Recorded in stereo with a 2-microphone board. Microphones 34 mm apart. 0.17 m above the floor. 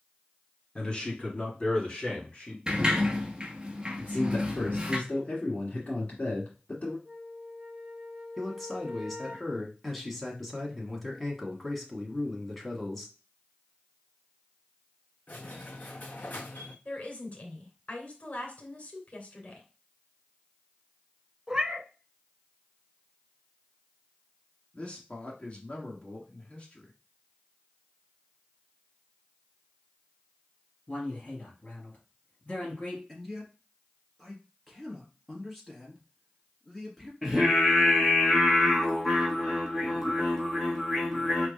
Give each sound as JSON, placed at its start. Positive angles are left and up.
{"t": 0.8, "sound": "a man speaking", "side_deg": 35, "distance_m": 2.0}
{"t": 2.7, "sound": "a sliding door", "side_deg": -25, "distance_m": 1.1}
{"t": 4.0, "sound": "a man speaking", "side_deg": 40, "distance_m": 1.9}
{"t": 7.0, "sound": "a flute", "side_deg": 0, "distance_m": 3.0}
{"t": 8.4, "sound": "a man speaking", "side_deg": 5, "distance_m": 1.4}
{"t": 15.3, "sound": "a squeak", "side_deg": 50, "distance_m": 1.0}
{"t": 16.9, "sound": "a woman speaking", "side_deg": 50, "distance_m": 2.0}
{"t": 21.5, "sound": "a cat meowing", "side_deg": -20, "distance_m": 0.6}
{"t": 24.7, "sound": "a man speaking", "side_deg": 40, "distance_m": 1.9}
{"t": 30.9, "sound": "a man speaking", "side_deg": 40, "distance_m": 3.0}
{"t": 33.1, "sound": "a man speaking", "side_deg": 5, "distance_m": 2.5}
{"t": 37.2, "sound": "singing", "side_deg": 5, "distance_m": 2.5}